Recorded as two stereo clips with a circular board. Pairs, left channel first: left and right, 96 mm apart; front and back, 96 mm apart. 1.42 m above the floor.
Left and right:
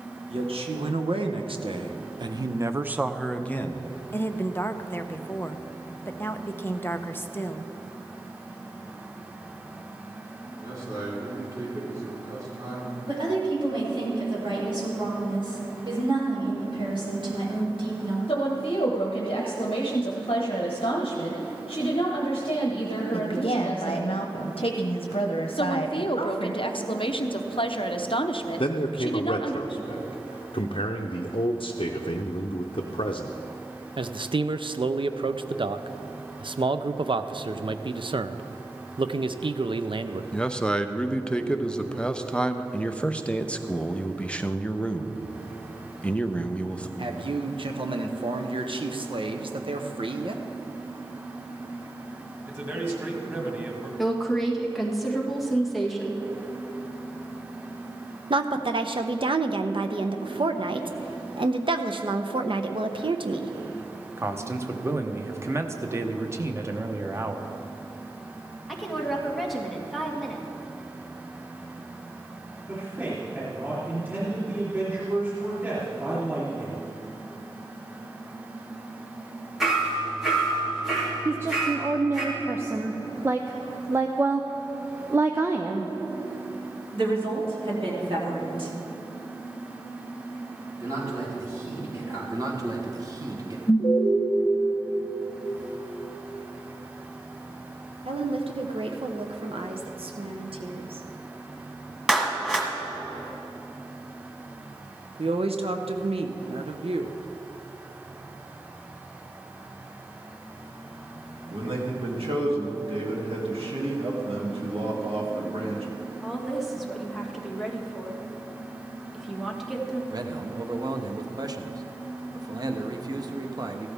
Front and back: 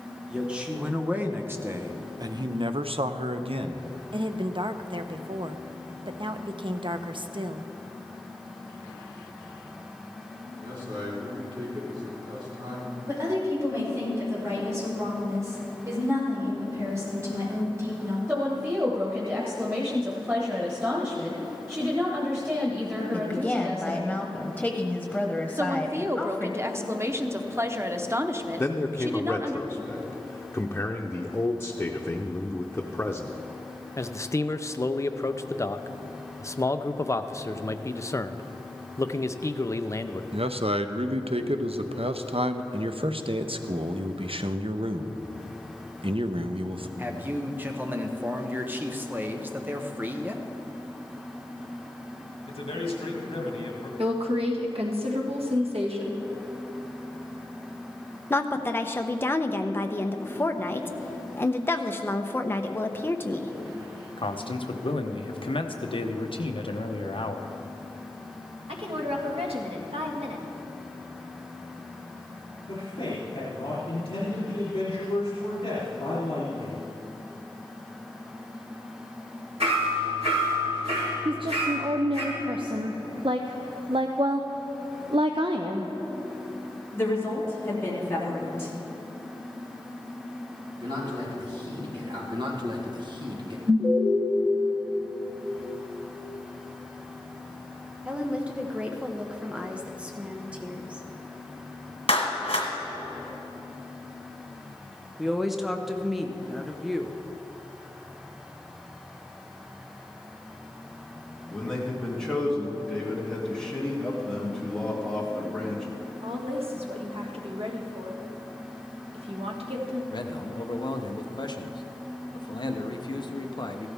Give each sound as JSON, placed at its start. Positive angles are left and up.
{"t": 0.3, "sound": "a man speaking", "azimuth_deg": -100, "distance_m": 1.5}
{"t": 4.1, "sound": "a woman speaking", "azimuth_deg": 155, "distance_m": 0.6}
{"t": 10.6, "sound": "a man speaking", "azimuth_deg": -145, "distance_m": 4.0}
{"t": 13.1, "sound": "a woman speaking", "azimuth_deg": -120, "distance_m": 5.0}
{"t": 18.3, "sound": "a woman speaking", "azimuth_deg": 115, "distance_m": 1.2}
{"t": 23.1, "sound": "a woman speaking", "azimuth_deg": 80, "distance_m": 0.9}
{"t": 25.6, "sound": "a woman speaking", "azimuth_deg": 115, "distance_m": 0.8}
{"t": 28.6, "sound": "a man speaking", "azimuth_deg": 70, "distance_m": 0.6}
{"t": 34.0, "sound": "a man speaking", "azimuth_deg": -60, "distance_m": 0.5}
{"t": 40.3, "sound": "a man speaking", "azimuth_deg": 170, "distance_m": 0.6}
{"t": 42.7, "sound": "a man speaking", "azimuth_deg": 165, "distance_m": 0.7}
{"t": 47.0, "sound": "a man speaking", "azimuth_deg": -110, "distance_m": 1.0}
{"t": 52.5, "sound": "a man speaking", "azimuth_deg": -25, "distance_m": 2.0}
{"t": 54.0, "sound": "a woman speaking", "azimuth_deg": 180, "distance_m": 1.7}
{"t": 58.3, "sound": "a woman speaking", "azimuth_deg": -65, "distance_m": 0.8}
{"t": 64.2, "sound": "a man speaking", "azimuth_deg": -30, "distance_m": 0.9}
{"t": 68.7, "sound": "a woman speaking", "azimuth_deg": 180, "distance_m": 1.9}
{"t": 72.7, "sound": "a man speaking", "azimuth_deg": -25, "distance_m": 3.5}
{"t": 79.6, "sound": "hammering", "azimuth_deg": -175, "distance_m": 3.0}
{"t": 81.2, "sound": "a woman speaking", "azimuth_deg": -155, "distance_m": 0.6}
{"t": 86.9, "sound": "a woman speaking", "azimuth_deg": -65, "distance_m": 3.0}
{"t": 90.8, "sound": "a man speaking", "azimuth_deg": -145, "distance_m": 5.0}
{"t": 92.3, "sound": "a man speaking", "azimuth_deg": -140, "distance_m": 1.5}
{"t": 93.7, "sound": "an alarm", "azimuth_deg": 140, "distance_m": 2.5}
{"t": 98.0, "sound": "a woman speaking", "azimuth_deg": -105, "distance_m": 0.9}
{"t": 102.1, "sound": "a clap", "azimuth_deg": -5, "distance_m": 1.5}
{"t": 105.2, "sound": "a woman speaking", "azimuth_deg": -90, "distance_m": 0.8}
{"t": 111.5, "sound": "a man speaking", "azimuth_deg": -85, "distance_m": 2.5}
{"t": 116.2, "sound": "a woman speaking", "azimuth_deg": 180, "distance_m": 1.6}
{"t": 120.1, "sound": "a man speaking", "azimuth_deg": -45, "distance_m": 0.8}